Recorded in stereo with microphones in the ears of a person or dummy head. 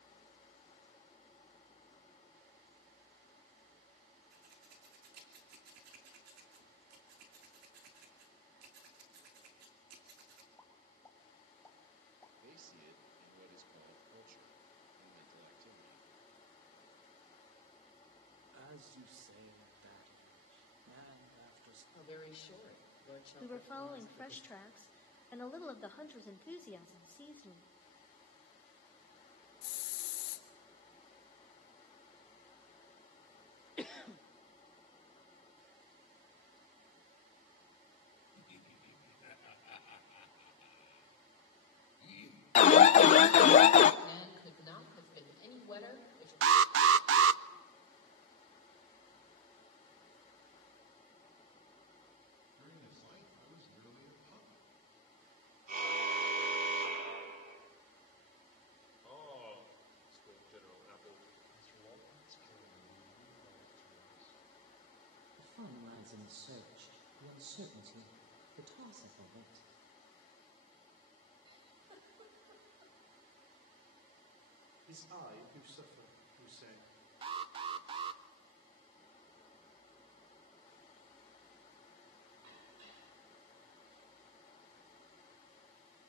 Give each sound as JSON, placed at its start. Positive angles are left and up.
{"t": 4.3, "sound": "scissors", "side_deg": -65, "distance_m": 2.5}
{"t": 10.6, "sound": "a pop", "side_deg": 10, "distance_m": 4.5}
{"t": 12.4, "sound": "a man speaking", "side_deg": -55, "distance_m": 2.0}
{"t": 18.5, "sound": "a man speaking", "side_deg": -75, "distance_m": 1.7}
{"t": 21.9, "sound": "a woman speaking", "side_deg": 30, "distance_m": 4.0}
{"t": 23.4, "sound": "a woman speaking", "side_deg": 10, "distance_m": 1.1}
{"t": 29.6, "sound": "a hiss", "side_deg": 75, "distance_m": 1.7}
{"t": 33.8, "sound": "a cough", "side_deg": 0, "distance_m": 0.6}
{"t": 38.4, "sound": "laughter", "side_deg": 35, "distance_m": 3.5}
{"t": 42.5, "sound": "an alarm", "side_deg": 40, "distance_m": 0.7}
{"t": 44.0, "sound": "a woman speaking", "side_deg": 20, "distance_m": 5.5}
{"t": 46.4, "sound": "an alarm", "side_deg": -75, "distance_m": 0.5}
{"t": 52.6, "sound": "a man speaking", "side_deg": -40, "distance_m": 7.0}
{"t": 55.7, "sound": "a car horn", "side_deg": -50, "distance_m": 5.0}
{"t": 59.0, "sound": "a man speaking", "side_deg": 0, "distance_m": 5.0}
{"t": 61.5, "sound": "a man speaking", "side_deg": 10, "distance_m": 6.0}
{"t": 65.4, "sound": "a woman speaking", "side_deg": -65, "distance_m": 1.7}
{"t": 71.5, "sound": "a giggle", "side_deg": -30, "distance_m": 3.5}
{"t": 74.9, "sound": "a man speaking", "side_deg": -55, "distance_m": 3.5}
{"t": 77.2, "sound": "an alarm", "side_deg": -30, "distance_m": 0.7}
{"t": 82.4, "sound": "dishes clattering", "side_deg": -80, "distance_m": 9.5}